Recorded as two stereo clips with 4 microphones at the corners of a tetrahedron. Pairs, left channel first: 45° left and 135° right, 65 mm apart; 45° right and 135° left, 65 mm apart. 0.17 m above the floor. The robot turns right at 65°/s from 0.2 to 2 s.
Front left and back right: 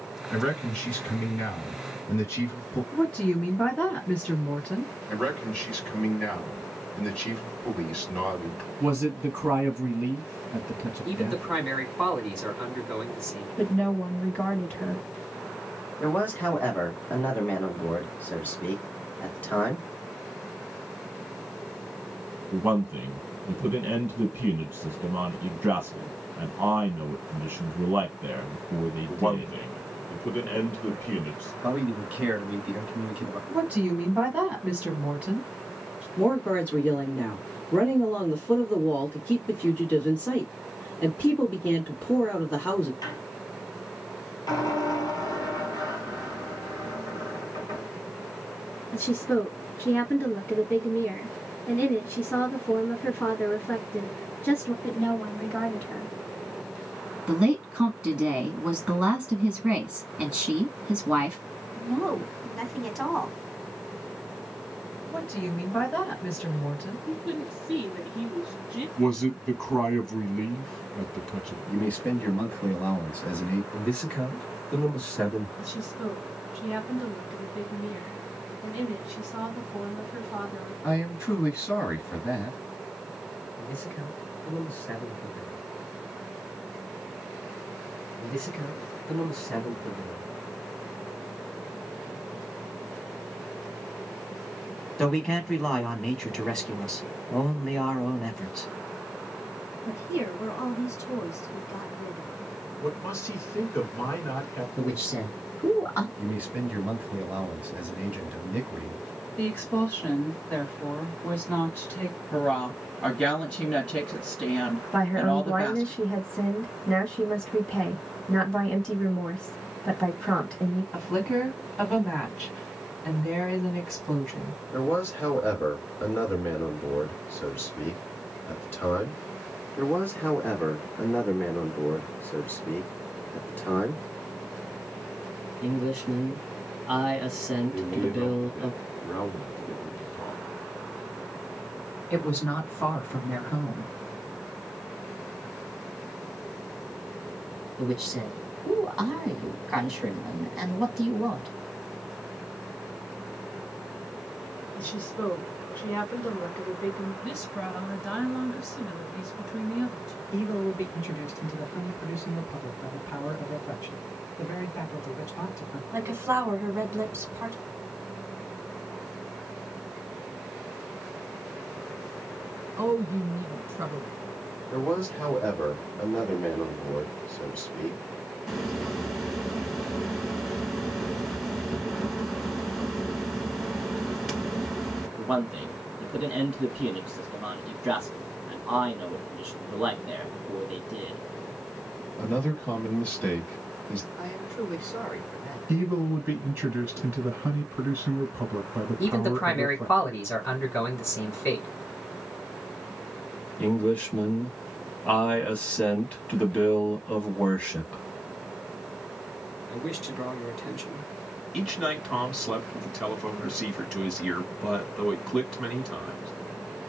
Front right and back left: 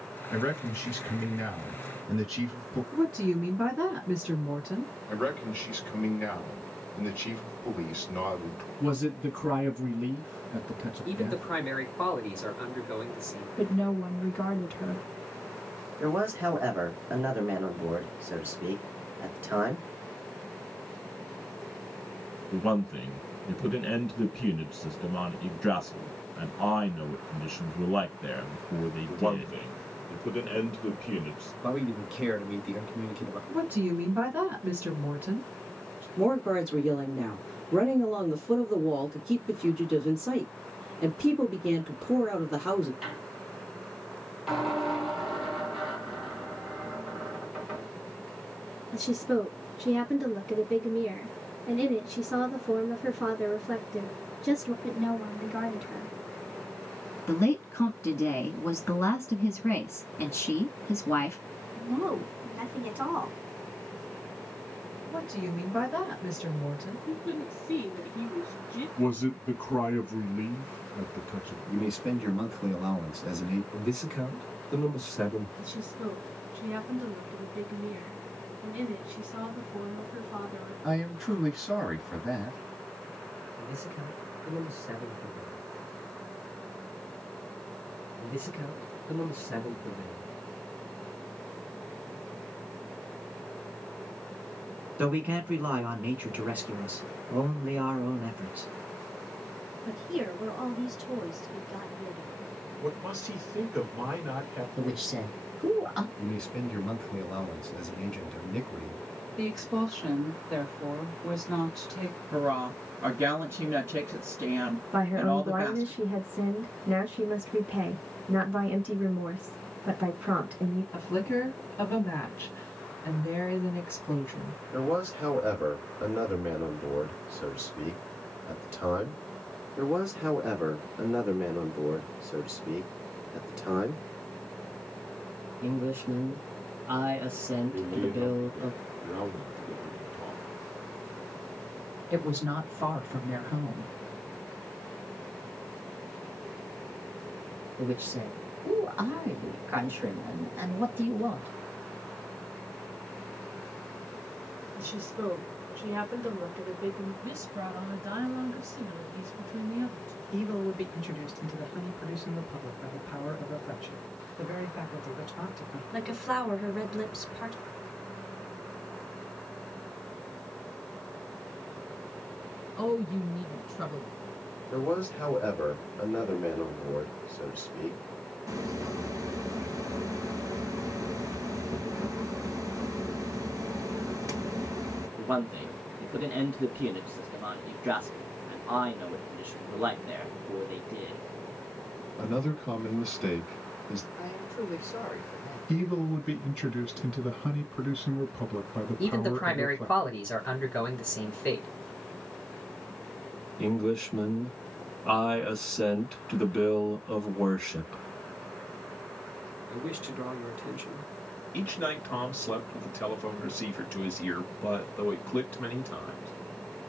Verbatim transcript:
I reckon she's coming now. And the chief... What do you mean by that, Mister Morton? I reckon she's coming now. And the chief of police nodded. Was it the cry of relief at the touch of Even death? The primary qualities are undergoing the same. But no one regarded her. There was, however, another man on board, so to speak, at the time. For one thing, it put an end to the peonage system on Yggdrasil, and I know what conditions were like there before they did. One thing. Put an end to the peonage. Why would you even care to meet the uncommunicable? What do you mean by that, Mister Morton? More guards were yelling now, running along the foot of the wall to keep the fugitives in sight, and people began to pour out of the houses. As she spoke, she happened to look at a big mirror, and in it she saw the form of her father reflected, just but no one regarded her. The late Comte de Day was the last of his race, and she, his wife... No, nothing at all. What do you mean by that, Mister Morton? You couldn't see that he was jiggling. Was it the cry of relief at the touch of... You may spend your monthly allowance as an aide. On this account, the number seven. As she spoke, she happened to look at a big mirror, and in it she saw the form of her father. I am truly sorry for that. On this account, the number seven. On this account, the number seven. Though we can't rely on nature to rescue us, only our own efforts. But here were all these toys to be got rid of. What must he think of my not having... The witch said, Who up? You may spend your monthly allowance as an agent of iniquity. The expulsion, therefore, was not to take... Hurrah! Our gallant team now takes its stand. By her own blindness she had sinned, now she must repay, not by empty remorse, but by prompt and... A flicker of a match, and there is an explosion. There was, however, another man on board, so to speak, at the time. There was, however, another man on board, so to speak, at the time. Englishmen, I assent to the bill of... It was not far from their home. The witch said, Who are you, countryman, and what do you want? As she spoke, she happened to look at a big... This brought on a dialogue of civilities between the other two. Evil would be introduced into the honey-producing republic by the power of reflection, the very faculty which ought to come. Like a flower, her red lips parted. Oh, you needn't trouble me. There was, however, another man on board, so to speak. For one thing, they put an end to the peonage system on Yggdrasil, and I know what conditions were like there before they did. Another common mistake is... I am truly sorry for that. Evil would be introduced into the honey-producing republic by the Even power the primary of qualities are undergoing the same fate. Englishmen, I assent to the bill of worship. I wish to draw your attention. Each night Tom slept with the telephone receiver to his ear, but though it clicked many times,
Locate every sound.
0.3 s a man speaking: 60° right, 2 m; by 2.8 s 50° left, 2 m
2.9 s a woman speaking: 70° left, 1.6 m
5.1 s a man speaking: 5° right, 1.8 m
8.8 s a man speaking: 175° right, 1.5 m
11.0 s a man speaking: straight ahead, 1.6 m
13.6 s a woman speaking: 10° left, 1.1 m
16.0 s a man speaking: 90° left, 1.3 m
22.5 s a man speaking: 130° right, 1.6 m
29.1 s a man speaking: 25° left, 1.4 m
31.6 s a man speaking: 155° right, 1.0 m
33.5 s a woman speaking: 170° left, 1.2 m
36.2 s a woman speaking: 60° left, 1.7 m
43.0 s a squeak: 50° left, 0.9 m
48.9 s a woman speaking: 55° left, 1.4 m
54.8 s a woman speaking: 70° left, 1.6 m
57.3 s a woman speaking: 60° right, 1.2 m
61.8 s a woman speaking: 135° left, 1.1 m
65.1 s a woman speaking: 25° left, 1.7 m
67.1 s a woman speaking: 65° right, 1.7 m
69.0 s a man speaking: 25° right, 1.2 m
71.7 s a man speaking: 65° left, 1.1 m
73.7 s a man speaking: 20° left, 1.3 m
75.6 s a woman speaking: 165° left, 1.6 m
80.8 s a man speaking: 50° left, 2 m
83.6 s a man speaking: 90° left, 1.8 m
88.2 s a man speaking: 20° right, 1.7 m
95.0 s a man speaking: 120° left, 1.1 m
99.8 s a woman speaking: 55° left, 1.4 m
102.8 s a man speaking: 65° left, 1.6 m
104.8 s a man speaking: 60° left, 2 m
106.2 s a man speaking: 105° right, 1.1 m
109.4 s a woman speaking: 30° left, 1.8 m
112.3 s a woman speaking: 110° left, 2.0 m
114.9 s a woman speaking: 105° left, 1.1 m
120.9 s a woman speaking: 25° right, 1.7 m
124.7 s a man speaking: 80° left, 1.9 m
129.8 s a man speaking: 75° left, 1.4 m
135.6 s a man speaking: 145° left, 1.3 m
137.7 s a man speaking: 75° left, 1.8 m
142.1 s a woman speaking: 95° left, 1.5 m
147.8 s a man speaking: 140° left, 1.2 m
154.8 s a woman speaking: 95° left, 1.6 m
157.2 s a woman speaking: 120° left, 1.8 m
160.3 s a man speaking: 50° left, 2.0 m
165.9 s a woman speaking: 150° right, 1.2 m
172.8 s a woman speaking: 140° right, 1.7 m
174.7 s a man speaking: straight ahead, 1.4 m
178.5 s a hiss: 135° left, 1.0 m
185.2 s a man speaking: 160° left, 1.6 m
192.2 s a man speaking: 30° left, 1.2 m
194.2 s a man speaking: straight ahead, 1.4 m
195.7 s a man speaking: 140° right, 1.4 m
199.0 s a man speaking: 15° left, 1.5 m
203.6 s a man speaking: 25° left, 1.0 m
209.7 s a man speaking: 130° left, 1.2 m
211.5 s a man speaking: 25° right, 1.2 m